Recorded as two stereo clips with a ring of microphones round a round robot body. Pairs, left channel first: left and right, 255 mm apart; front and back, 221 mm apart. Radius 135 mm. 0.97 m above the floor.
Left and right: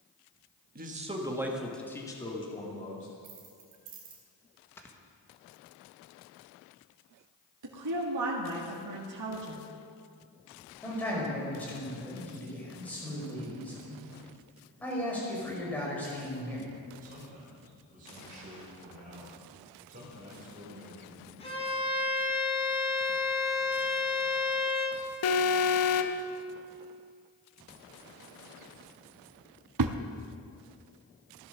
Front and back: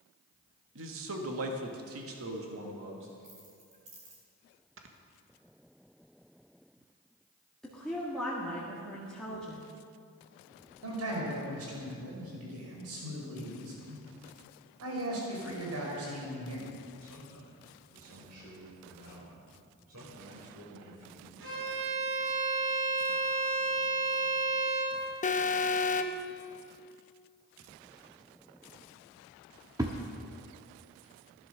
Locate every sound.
0.8 s a man speaking: 145° right, 1.7 m; by 3.1 s 150° left, 3 m
3.2 s keys jangling: 115° right, 4 m
4.8 s snoring: 170° left, 1.6 m
7.6 s a woman speaking: 85° right, 1.9 m
10.8 s a man speaking: 175° left, 5 m
17.0 s a man speaking: 150° right, 4.5 m
21.4 s a violin: 160° left, 4 m
25.2 s an alarm: 60° left, 0.9 m
29.8 s a thud: 100° right, 0.8 m